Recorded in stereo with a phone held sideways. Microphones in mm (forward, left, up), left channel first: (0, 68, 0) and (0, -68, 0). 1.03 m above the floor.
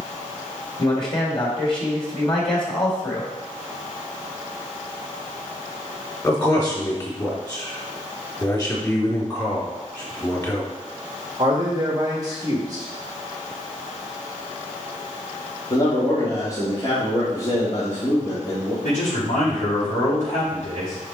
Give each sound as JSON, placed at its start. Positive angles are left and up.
{"t": 0.8, "sound": "a man speaking", "side_deg": 40, "distance_m": 3.5}
{"t": 6.2, "sound": "a man speaking", "side_deg": 30, "distance_m": 3.5}
{"t": 11.4, "sound": "a man speaking", "side_deg": -25, "distance_m": 1.5}
{"t": 15.7, "sound": "a man speaking", "side_deg": 30, "distance_m": 2.5}
{"t": 18.8, "sound": "a man speaking", "side_deg": 65, "distance_m": 4.5}